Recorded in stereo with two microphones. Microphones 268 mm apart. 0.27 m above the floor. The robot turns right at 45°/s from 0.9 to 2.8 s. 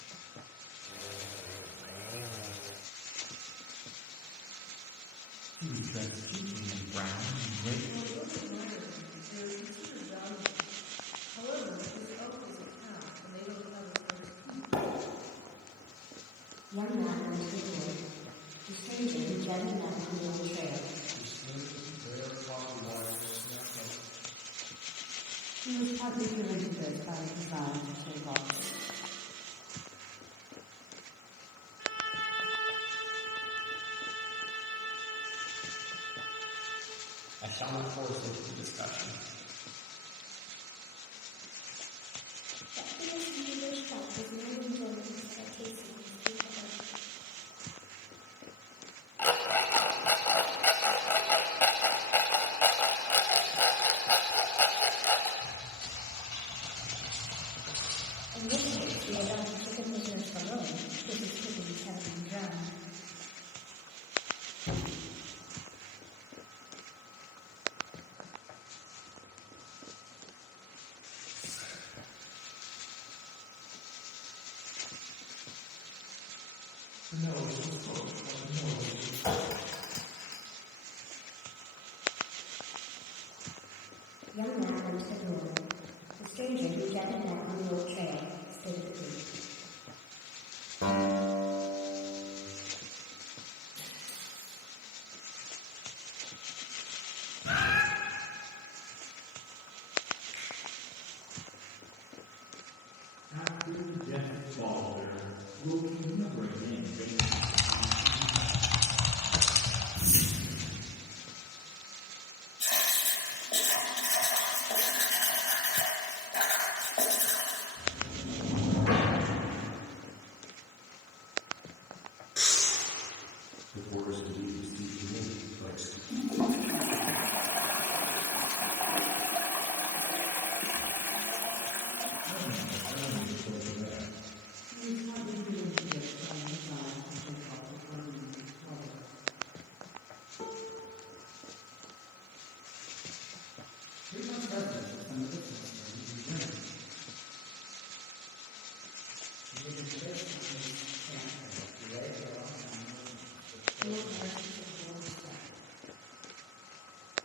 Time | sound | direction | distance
5.6 | a man speaking | 10° left (ahead or behind) | 0.9 m
7.9 | a woman speaking | 35° left (ahead or behind) | 1.2 m
14.7 | a splash | 75° right (ahead or behind) | 1.2 m
16.7 | a woman speaking | 20° right (ahead or behind) | 2 m
21.1 | a man speaking | 20° left (ahead or behind) | 1.5 m
22.9 | a hiss | 70° right (ahead or behind) | 1.1 m
25.6 | a woman speaking | 15° right (ahead or behind) | 1.2 m
28.5 | a chime | 50° right (ahead or behind) | 2 m
31.8 | a violin | 50° right (ahead or behind) | 0.5 m
37.4 | a man speaking | 25° right (ahead or behind) | 1.0 m
42.8 | a woman speaking | 25° left (ahead or behind) | 1.1 m
49.2 | an alarm clock | 10° left (ahead or behind) | 0.5 m
55.4 | typing on a keyboard | 60° left (ahead or behind) | 3.5 m
58.3 | a woman speaking | 5° left (ahead or behind) | 1.2 m
64.7 | a thud | 40° left (ahead or behind) | 0.7 m
71.3 | whispering | 10° right (ahead or behind) | 1.4 m
77.1 | a man speaking | 25° left (ahead or behind) | 1.9 m
79.1 | a clink | 10° left (ahead or behind) | 0.7 m
84.3 | a woman speaking | 30° left (ahead or behind) | 1.1 m
90.8 | a guitar | 50° right (ahead or behind) | 2.5 m
93.8 | cutlery clinking | 60° left (ahead or behind) | 3.5 m
97.5 | a bird | 85° left | 0.8 m
100.3 | a finger snap | 25° left (ahead or behind) | 1.8 m
103.3 | a man speaking | 55° left (ahead or behind) | 3.5 m
107.2 | typing on a keyboard | 70° left (ahead or behind) | 0.6 m
110.0 | a whoosh | 35° right (ahead or behind) | 0.7 m
112.6 | writing | 40° left (ahead or behind) | 1.0 m
117.8 | a sliding door | 60° left (ahead or behind) | 3.5 m
122.4 | breathing | 5° left (ahead or behind) | 1.8 m
123.7 | a man speaking | 50° left (ahead or behind) | 2 m
126.1 | a toilet flushing | 10° right (ahead or behind) | 0.6 m
132.3 | a man speaking | 20° left (ahead or behind) | 3 m
134.7 | a woman speaking | 20° left (ahead or behind) | 3.5 m
140.4 | a piano | 25° left (ahead or behind) | 0.6 m
144.1 | a man speaking | 20° left (ahead or behind) | 2 m
149.5 | a man speaking | 15° left (ahead or behind) | 3.5 m
153.8 | a woman speaking | 15° right (ahead or behind) | 2.5 m